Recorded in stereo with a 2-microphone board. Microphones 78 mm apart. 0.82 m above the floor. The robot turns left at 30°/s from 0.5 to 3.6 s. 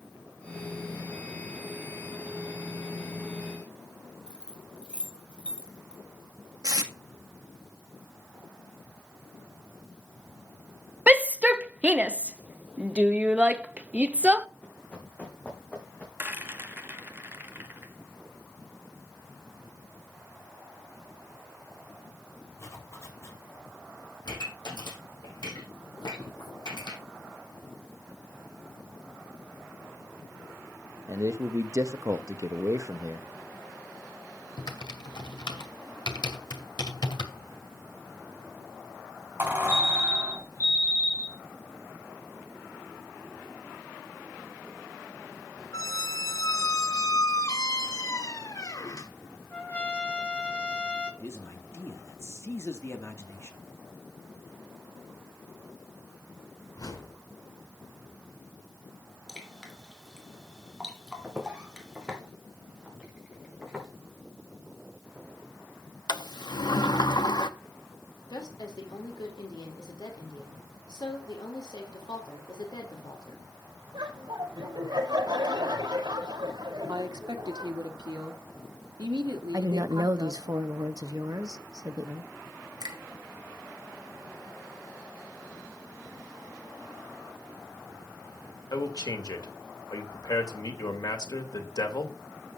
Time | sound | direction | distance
4.3 | keys jangling | 10° right (ahead or behind) | 3 m
6.6 | tape being pulled | 55° right (ahead or behind) | 1.6 m
11.1 | a shout | 20° right (ahead or behind) | 0.5 m
14.6 | running footsteps | 20° left (ahead or behind) | 3.5 m
16.2 | a rattle | 30° right (ahead or behind) | 1.7 m
22.6 | a zipper | 40° left (ahead or behind) | 3.5 m
24.2 | a pop | 70° left (ahead or behind) | 6 m
31.1 | a man speaking | 45° right (ahead or behind) | 0.8 m
34.6 | typing on a keyboard | 75° left (ahead or behind) | 2 m
37.3 | a squeak | 25° right (ahead or behind) | 5 m
39.7 | a fire alarm | 60° left (ahead or behind) | 4.5 m
45.7 | a squeak | 50° left (ahead or behind) | 0.8 m
49.5 | a trumpet | 20° left (ahead or behind) | 4 m
51.2 | a man speaking | 40° left (ahead or behind) | 1.8 m
56.8 | a whoosh | 60° left (ahead or behind) | 3.5 m
59.3 | dripping | 5° right (ahead or behind) | 3 m
61.2 | footsteps | 15° right (ahead or behind) | 3.5 m
66.1 | a sliding door | 65° left (ahead or behind) | 0.8 m
68.3 | a woman speaking | 70° left (ahead or behind) | 2.5 m
73.9 | laughter | 75° right (ahead or behind) | 4.5 m
76.9 | a woman speaking | 65° right (ahead or behind) | 1.6 m
79.5 | a woman speaking | 50° right (ahead or behind) | 0.8 m
82.8 | a finger snap | 65° right (ahead or behind) | 2.5 m
88.7 | a man speaking | 60° left (ahead or behind) | 2.5 m